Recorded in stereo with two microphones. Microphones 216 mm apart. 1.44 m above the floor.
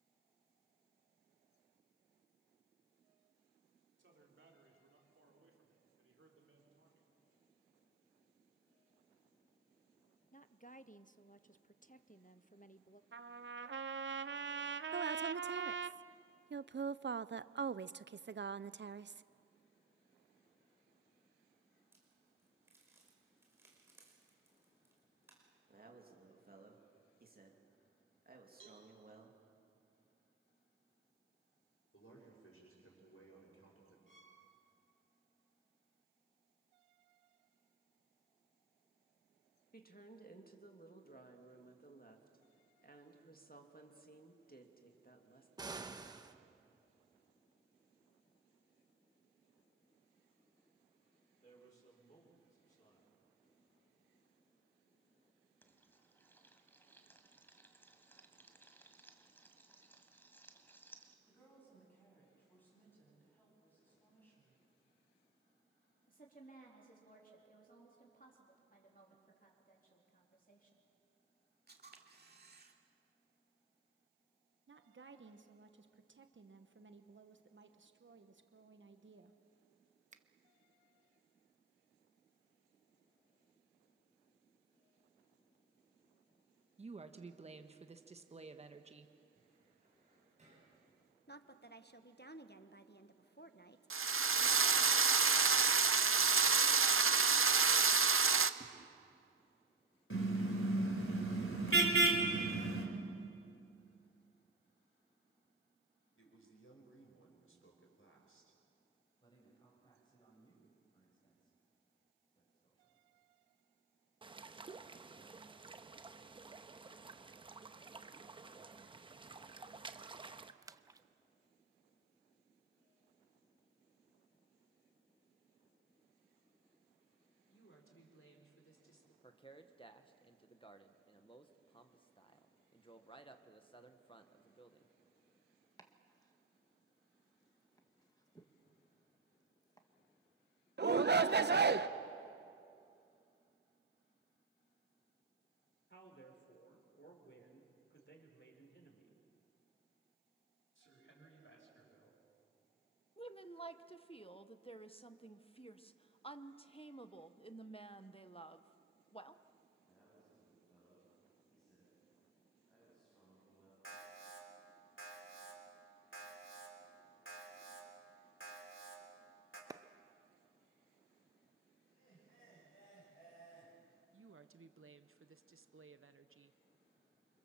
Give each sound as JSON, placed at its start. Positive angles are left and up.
{"t": 4.0, "sound": "a man speaking", "side_deg": -60, "distance_m": 3.5}
{"t": 10.3, "sound": "a woman speaking", "side_deg": 40, "distance_m": 0.7}
{"t": 13.1, "sound": "a trumpet", "side_deg": -60, "distance_m": 0.6}
{"t": 14.9, "sound": "a woman speaking", "side_deg": -55, "distance_m": 0.5}
{"t": 21.9, "sound": "a crack", "side_deg": -10, "distance_m": 5.0}
{"t": 25.7, "sound": "a man speaking", "side_deg": -45, "distance_m": 2.5}
{"t": 28.6, "sound": "a cowbell", "side_deg": -70, "distance_m": 4.5}
{"t": 31.9, "sound": "a man speaking", "side_deg": 85, "distance_m": 6.0}
{"t": 34.1, "sound": "a violin", "side_deg": 65, "distance_m": 4.0}
{"t": 39.7, "sound": "a woman speaking", "side_deg": 45, "distance_m": 2.0}
{"t": 45.6, "sound": "an explosion", "side_deg": -20, "distance_m": 1.1}
{"t": 51.4, "sound": "a man speaking", "side_deg": 35, "distance_m": 4.5}
{"t": 55.6, "sound": "frying", "side_deg": 10, "distance_m": 1.7}
{"t": 61.2, "sound": "a woman speaking", "side_deg": 10, "distance_m": 9.5}
{"t": 66.1, "sound": "a woman speaking", "side_deg": 40, "distance_m": 3.0}
{"t": 71.7, "sound": "a camera shutter", "side_deg": -50, "distance_m": 2.0}
{"t": 74.7, "sound": "a woman speaking", "side_deg": -60, "distance_m": 1.1}
{"t": 80.1, "sound": "a finger snap", "side_deg": -35, "distance_m": 1.0}
{"t": 86.8, "sound": "a woman speaking", "side_deg": -30, "distance_m": 1.1}
{"t": 89.3, "sound": "a cupboard door", "side_deg": -35, "distance_m": 8.5}
{"t": 91.3, "sound": "a woman speaking", "side_deg": 50, "distance_m": 1.2}
{"t": 93.9, "sound": "a drill", "side_deg": -75, "distance_m": 0.8}
{"t": 98.6, "sound": "a thud", "side_deg": 15, "distance_m": 4.0}
{"t": 100.1, "sound": "a car horn", "side_deg": 75, "distance_m": 3.5}
{"t": 106.2, "sound": "a man speaking", "side_deg": 75, "distance_m": 5.5}
{"t": 109.2, "sound": "a man speaking", "side_deg": 20, "distance_m": 9.5}
{"t": 114.2, "sound": "a bird", "side_deg": -25, "distance_m": 0.9}
{"t": 120.6, "sound": "a splash", "side_deg": -15, "distance_m": 0.6}
{"t": 127.5, "sound": "a woman speaking", "side_deg": 75, "distance_m": 4.0}
{"t": 129.2, "sound": "a man speaking", "side_deg": 25, "distance_m": 1.4}
{"t": 135.8, "sound": "chopping", "side_deg": 15, "distance_m": 1.4}
{"t": 140.8, "sound": "a shout", "side_deg": -50, "distance_m": 0.8}
{"t": 145.9, "sound": "a man speaking", "side_deg": 55, "distance_m": 4.5}
{"t": 150.8, "sound": "a man speaking", "side_deg": 60, "distance_m": 7.5}
{"t": 153.2, "sound": "a woman speaking", "side_deg": 25, "distance_m": 0.9}
{"t": 159.8, "sound": "a man speaking", "side_deg": 5, "distance_m": 8.5}
{"t": 163.8, "sound": "an alarm", "side_deg": 65, "distance_m": 4.0}
{"t": 169.7, "sound": "a clap", "side_deg": -15, "distance_m": 0.5}
{"t": 171.8, "sound": "laughter", "side_deg": 50, "distance_m": 7.0}
{"t": 174.1, "sound": "a woman speaking", "side_deg": -75, "distance_m": 1.0}